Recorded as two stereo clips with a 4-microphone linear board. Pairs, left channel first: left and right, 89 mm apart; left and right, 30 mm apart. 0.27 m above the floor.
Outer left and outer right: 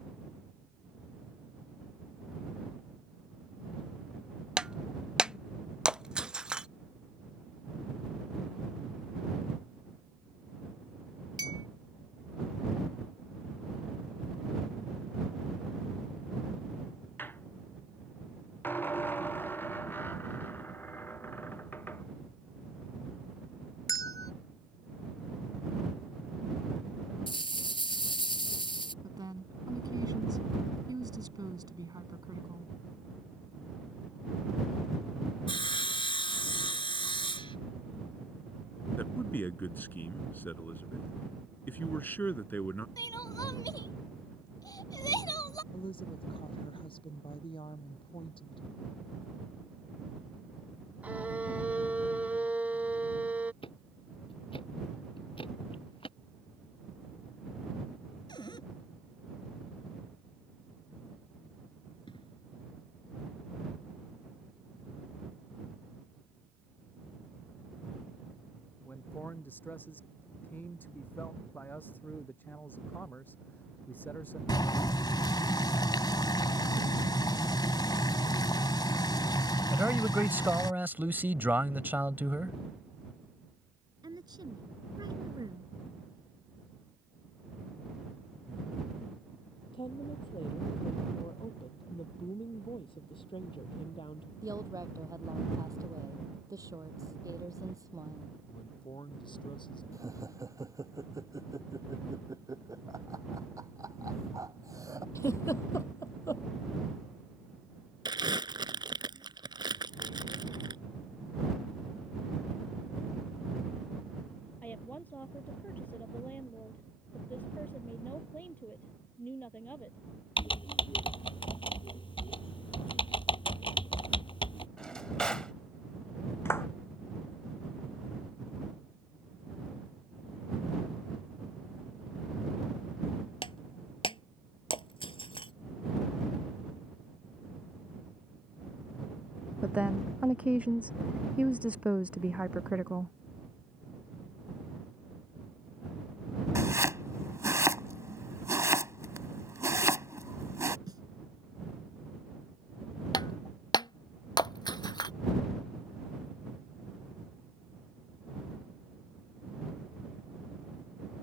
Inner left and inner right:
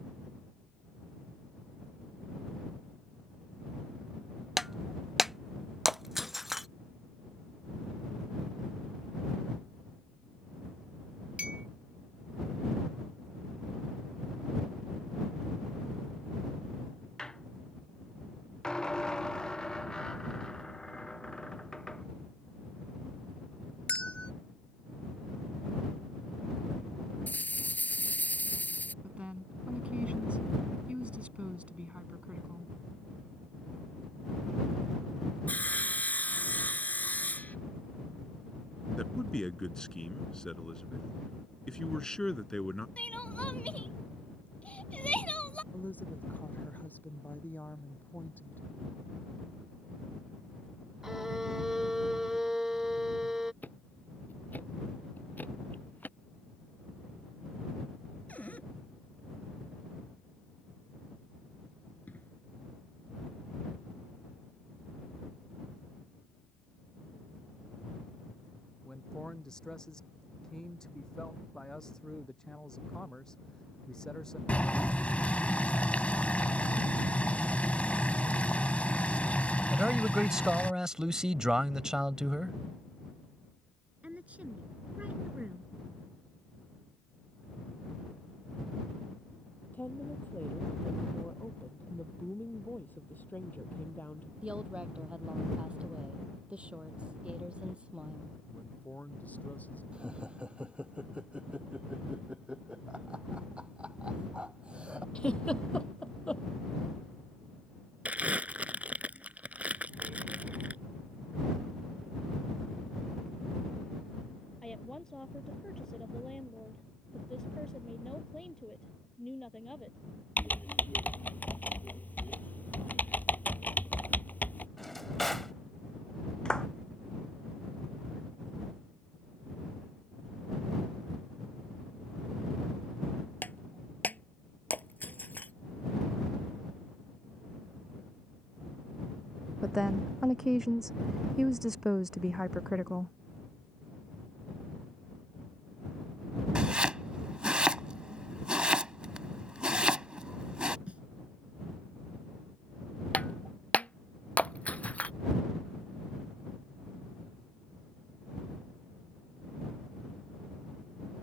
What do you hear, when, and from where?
4.6 s breaking glass: 10° right (ahead or behind)
11.4 s a clink: 50° right (ahead or behind)
17.2 s a squeak: 25° left (ahead or behind)
23.9 s a bell: 40° left (ahead or behind)
27.3 s a rattle: 85° left
29.0 s a woman speaking: 50° right (ahead or behind)
35.5 s sawing: 70° left (ahead or behind)
39.0 s a man speaking: 20° left (ahead or behind)
43.0 s crying: 45° left (ahead or behind)
45.7 s a woman speaking: 80° left
51.0 s a violin: 15° right (ahead or behind)
53.6 s ticking: 90° left
58.3 s a cupboard door: 55° left (ahead or behind)
62.1 s an explosion: 70° left (ahead or behind)
68.8 s a man speaking: 20° left (ahead or behind)
74.5 s boiling: 50° left (ahead or behind)
79.7 s a man speaking: 25° right (ahead or behind)
84.0 s a woman speaking: 55° right (ahead or behind)
89.7 s a woman speaking: 75° left (ahead or behind)
94.4 s a woman speaking: 40° right (ahead or behind)
98.5 s a man speaking: 65° left (ahead or behind)
99.9 s laughter: 40° right (ahead or behind)
105.2 s a giggle: 35° left (ahead or behind)
108.0 s crumpling: 55° right (ahead or behind)
114.6 s a woman speaking: 20° left (ahead or behind)
120.4 s typing on a keyboard: 85° left
124.8 s a drawer: 10° left (ahead or behind)
126.5 s a clap: 30° left (ahead or behind)
133.4 s breaking glass: 85° left
139.6 s a woman speaking: 15° right (ahead or behind)
146.6 s chopping: 35° right (ahead or behind)
150.9 s a snare drum: 50° right (ahead or behind)
153.1 s breaking glass: 55° left (ahead or behind)